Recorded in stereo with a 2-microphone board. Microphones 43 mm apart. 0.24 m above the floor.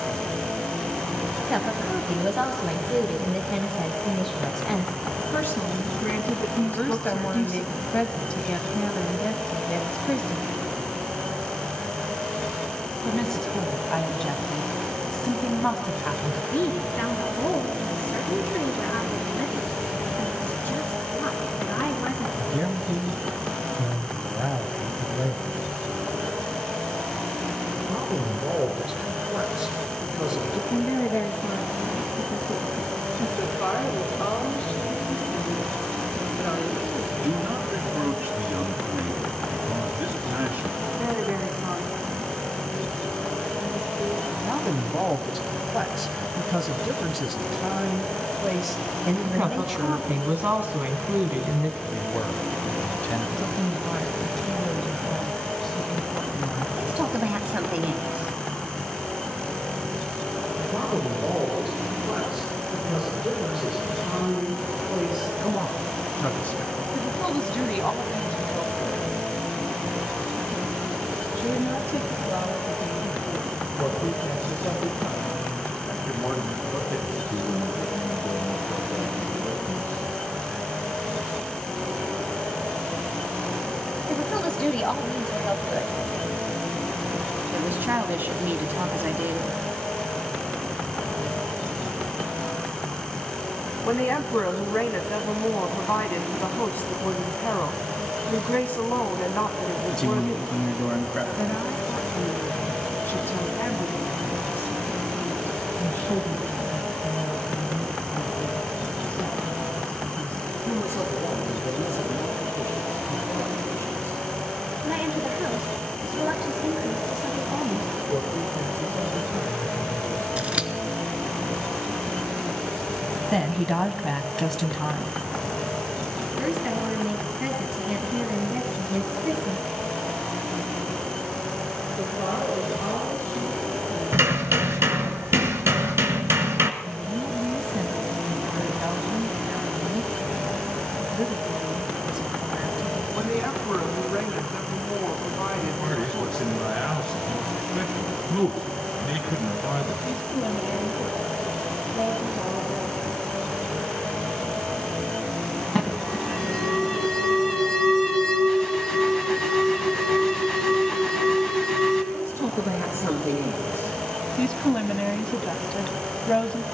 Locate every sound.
1.4 s a woman speaking: 5° left (ahead or behind), 1.6 m
5.3 s a woman speaking: 50° left (ahead or behind), 2.5 m
6.8 s a woman speaking: 25° left (ahead or behind), 1.0 m
13.1 s a woman speaking: 10° left (ahead or behind), 1.3 m
16.5 s a woman speaking: 45° left (ahead or behind), 3.5 m
22.4 s a man speaking: centre (ahead or behind), 1.1 m
27.7 s a man speaking: 15° right (ahead or behind), 3.5 m
30.7 s a woman speaking: 65° left (ahead or behind), 4 m
33.4 s a woman speaking: 30° left (ahead or behind), 3 m
37.2 s a man speaking: 30° right (ahead or behind), 1.7 m
40.8 s a woman speaking: 30° right (ahead or behind), 2 m
44.3 s a man speaking: 5° right (ahead or behind), 1.1 m
49.2 s a woman speaking: 45° right (ahead or behind), 2 m
51.9 s a man speaking: 40° left (ahead or behind), 1.3 m
53.4 s a woman speaking: 5° left (ahead or behind), 1.2 m
56.8 s a man speaking: 35° right (ahead or behind), 1.6 m
60.6 s a man speaking: centre (ahead or behind), 8.5 m
65.4 s a man speaking: 35° left (ahead or behind), 2.5 m
66.9 s a woman speaking: 20° left (ahead or behind), 1.5 m
71.3 s a woman speaking: 60° left (ahead or behind), 3 m
73.8 s a man speaking: 75° left (ahead or behind), 5.5 m
75.9 s a man speaking: 45° left (ahead or behind), 5.5 m
77.2 s a man speaking: 70° left (ahead or behind), 4 m
84.1 s a woman speaking: 20° left (ahead or behind), 1.3 m
87.5 s a woman speaking: 45° right (ahead or behind), 1.3 m
93.8 s a woman speaking: 45° left (ahead or behind), 1.6 m
99.9 s a man speaking: 20° left (ahead or behind), 1.5 m
101.4 s a woman speaking: 55° left (ahead or behind), 2.5 m
105.8 s a woman speaking: 45° left (ahead or behind), 6 m
110.5 s a man speaking: 80° left, 5.5 m
114.8 s a woman speaking: 15° right (ahead or behind), 1.2 m
118.1 s a man speaking: 70° left (ahead or behind), 6.5 m
120.4 s scissors: 30° right (ahead or behind), 0.7 m
123.3 s a woman speaking: 5° left (ahead or behind), 1.5 m
126.4 s a woman speaking: 20° right (ahead or behind), 4 m
132.0 s a woman speaking: 70° left (ahead or behind), 7 m
134.1 s hammering: 70° right (ahead or behind), 1.4 m
136.8 s a woman speaking: 20° right (ahead or behind), 1.8 m
143.1 s a woman speaking: 20° left (ahead or behind), 2.5 m
145.6 s a man speaking: 15° left (ahead or behind), 3 m
150.0 s a woman speaking: 25° left (ahead or behind), 5.5 m
155.8 s an alarm: 15° left (ahead or behind), 2.5 m
162.1 s a man speaking: 80° left, 10 m
164.4 s a woman speaking: 20° left (ahead or behind), 1.2 m